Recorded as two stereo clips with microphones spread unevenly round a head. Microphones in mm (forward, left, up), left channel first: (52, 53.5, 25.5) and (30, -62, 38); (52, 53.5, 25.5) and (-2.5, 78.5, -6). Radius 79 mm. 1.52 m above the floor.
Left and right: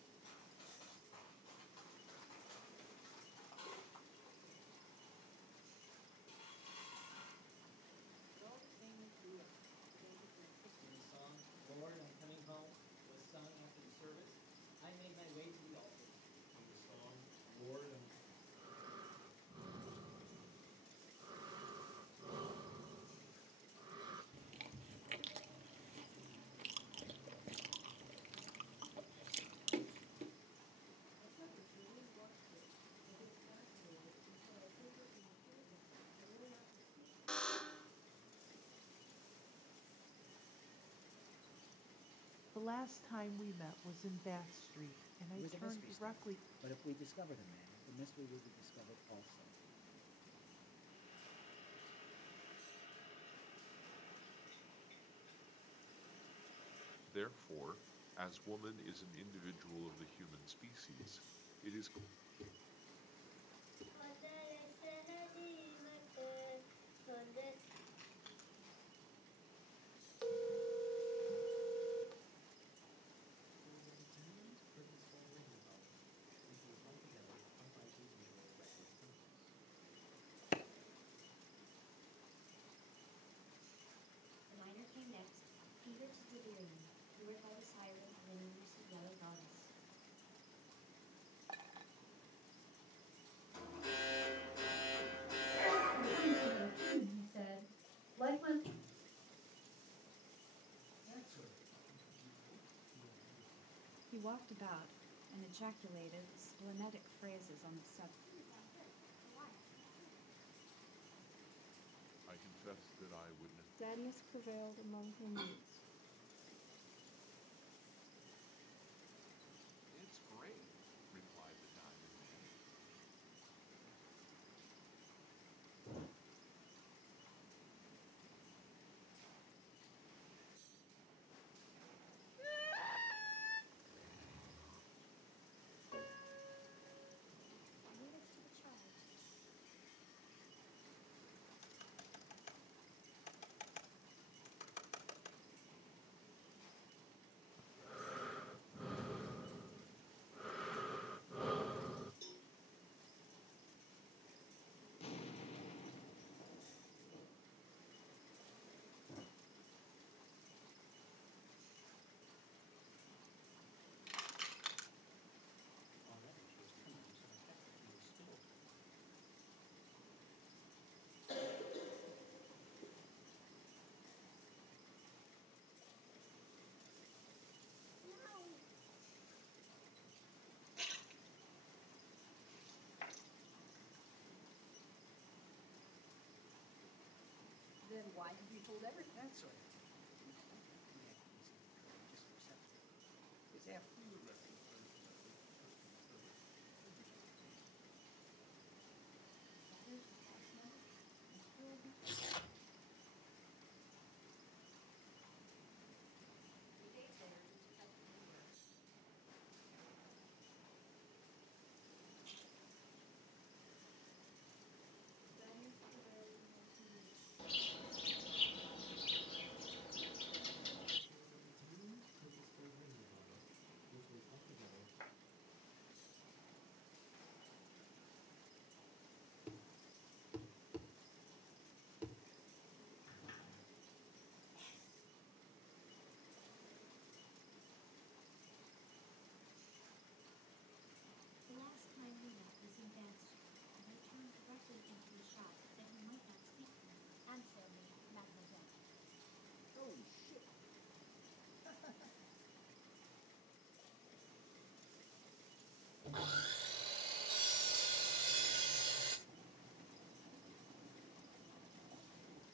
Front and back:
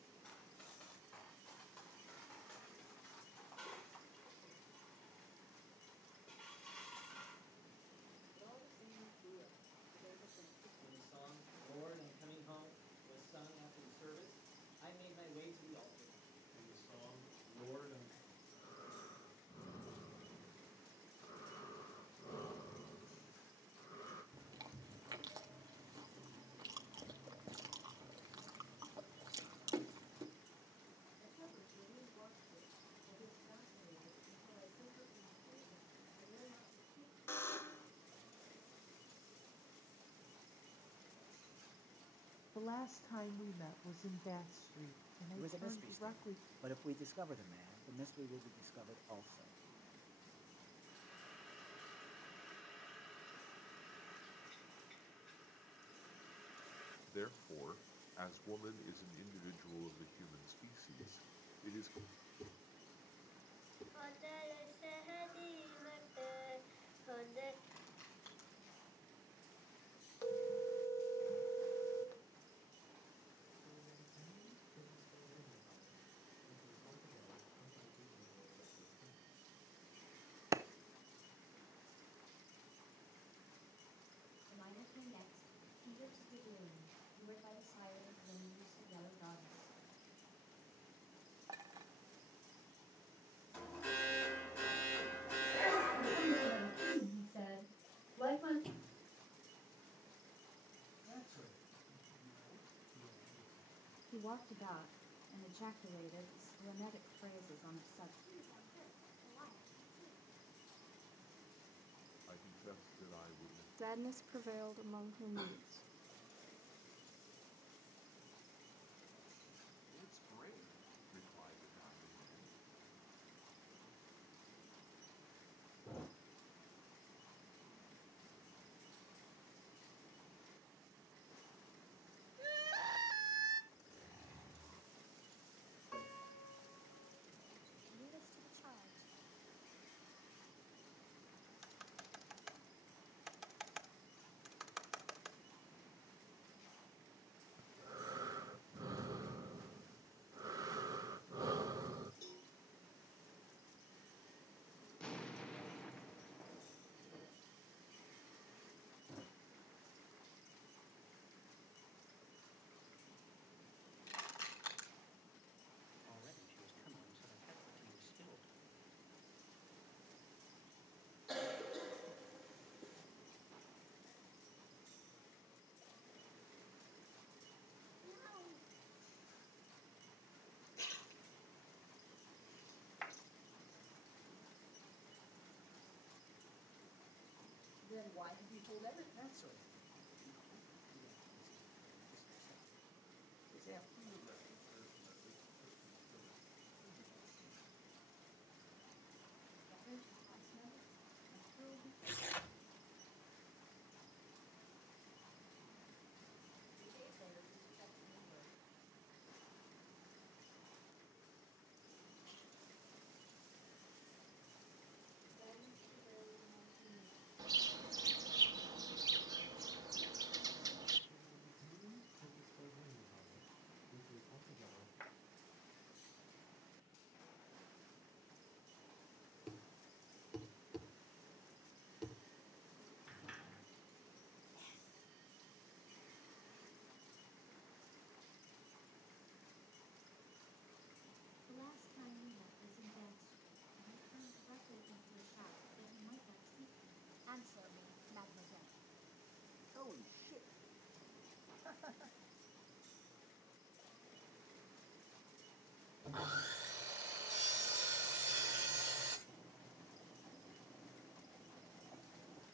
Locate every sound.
0.2 s running footsteps: 35° left, 8 m; by 4.0 s 25° left, 12 m
3.4 s dishes clattering: 40° left, 5 m
8.3 s a woman speaking: 55° right, 4 m
10.8 s a man speaking: 20° left, 6 m
16.5 s a man speaking: 10° left, 8.5 m
18.3 s breathing: 50° right, 1.2 m
24.3 s chewing: 145° right, 0.7 m
31.2 s a woman speaking: 40° left, 6.5 m
37.3 s a buzzer: 5° right, 0.6 m
42.5 s a woman speaking: 5° right, 0.7 m
45.4 s a man speaking: 95° left, 0.6 m
50.9 s frying: 55° left, 3.5 m
57.1 s a man speaking: 15° right, 0.8 m
61.0 s a thud: 45° right, 3.5 m
63.9 s singing: 55° left, 3 m
67.6 s crushing: 10° left, 7.5 m
70.2 s a phone ringing: 5° right, 1.7 m
73.6 s a man speaking: 15° right, 5 m
80.5 s a clap: 115° left, 0.6 m
84.5 s a woman speaking: 75° right, 3 m
91.5 s a clink: 140° right, 0.5 m
93.5 s an alarm: 25° left, 8.5 m
95.9 s a woman speaking: 5° left, 7 m
98.6 s a thud: 50° left, 5.5 m
101.0 s a man speaking: 35° left, 9 m
104.1 s a woman speaking: 80° right, 1.0 m
108.2 s a woman speaking: 15° left, 3 m
112.3 s a man speaking: 15° right, 1.1 m
113.8 s a woman speaking: 105° left, 0.5 m
115.3 s a cough: 50° right, 3.5 m
119.9 s a man speaking: 5° right, 2 m
125.8 s a thud: 30° left, 8 m
132.4 s crying: 160° left, 0.7 m
133.7 s a zipper: 25° right, 5.5 m
135.9 s a piano: 40° left, 7.5 m
137.9 s a woman speaking: 110° left, 1.6 m
141.6 s typing on a keyboard: 70° left, 1.9 m
147.6 s breathing: 165° left, 0.5 m
152.2 s a cowbell: 35° right, 4 m
155.0 s an explosion: 50° left, 1.1 m
159.1 s a thud: 15° left, 1.2 m
164.1 s crushing: 15° right, 6.5 m
166.1 s a man speaking: 50° left, 2 m
171.3 s a cough: 60° left, 1.9 m
178.0 s a child speaking: 130° right, 0.6 m
180.8 s a splash: 15° right, 5 m
183.0 s a clap: 50° left, 3.5 m
187.8 s a woman speaking: 35° right, 2.5 m
189.1 s a man speaking: 5° right, 2.5 m
193.9 s a man speaking: 5° right, 5.5 m
199.6 s a woman speaking: 20° left, 6.5 m
202.0 s tearing paper: 35° left, 1.8 m
206.8 s a woman speaking: 5° right, 6 m
212.2 s a splash: 85° right, 2.5 m
215.4 s a woman speaking: 10° right, 6 m
217.4 s a bird: 135° left, 1.4 m
221.1 s a man speaking: 70° right, 4 m
225.0 s a clap: 15° left, 4 m
229.5 s a thud: 50° right, 1.1 m
233.1 s a sliding door: 45° left, 1.0 m
234.5 s whispering: straight ahead, 4 m
241.5 s a woman speaking: 70° right, 4.5 m
247.3 s a woman speaking: 135° left, 1.6 m
249.8 s a man speaking: 105° left, 1.0 m
256.0 s sawing: 110° right, 1.6 m
259.3 s boiling: 55° right, 2 m